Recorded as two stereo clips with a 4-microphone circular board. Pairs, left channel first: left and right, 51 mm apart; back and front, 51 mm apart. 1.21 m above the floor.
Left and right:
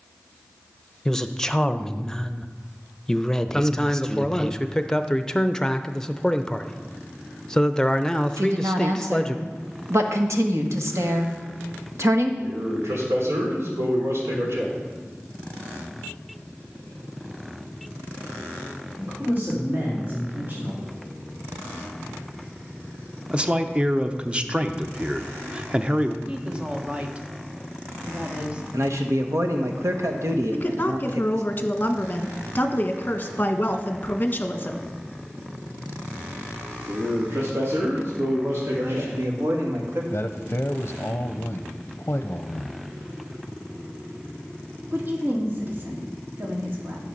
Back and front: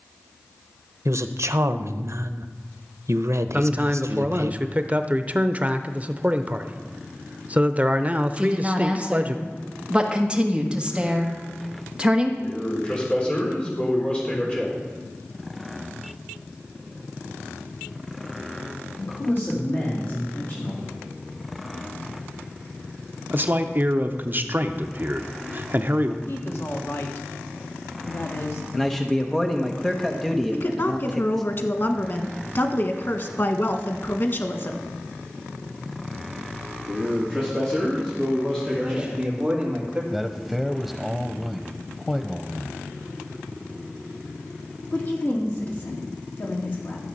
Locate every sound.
1.1 s a woman speaking: 10° left, 0.7 m
3.5 s a man speaking: 25° left, 0.6 m
8.4 s a woman speaking: 70° right, 1.6 m
12.4 s a man speaking: 115° right, 3.5 m
19.0 s a man speaking: 140° right, 3.5 m
23.3 s a man speaking: 30° right, 0.8 m
26.3 s a woman speaking: 155° right, 1.3 m
28.7 s a man speaking: 100° right, 1.2 m
30.5 s a woman speaking: 140° left, 1.3 m
36.9 s a man speaking: 105° right, 3 m
38.8 s a man speaking: 75° right, 2.5 m
40.1 s a man speaking: 90° left, 0.7 m
44.9 s a woman speaking: 135° right, 2.5 m